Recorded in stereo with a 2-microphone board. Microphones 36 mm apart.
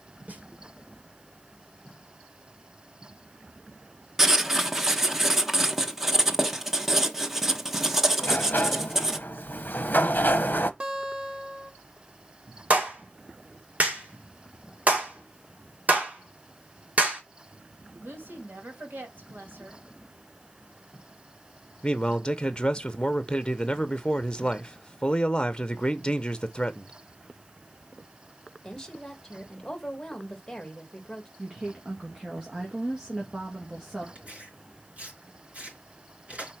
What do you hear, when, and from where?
0.3 s a snare drum: 50° right (ahead or behind), 2.5 m
4.2 s writing: 10° right (ahead or behind), 0.7 m
8.2 s a sliding door: 60° left (ahead or behind), 0.8 m
10.8 s a guitar: 25° right (ahead or behind), 1.2 m
12.7 s a clap: 45° right (ahead or behind), 2.5 m
18.0 s a woman speaking: 80° right, 2.5 m
21.8 s a man speaking: 25° left (ahead or behind), 0.7 m
28.6 s a woman speaking: 15° left (ahead or behind), 2 m
31.4 s a woman speaking: 30° right (ahead or behind), 1.7 m
34.1 s tearing paper: 45° right (ahead or behind), 4 m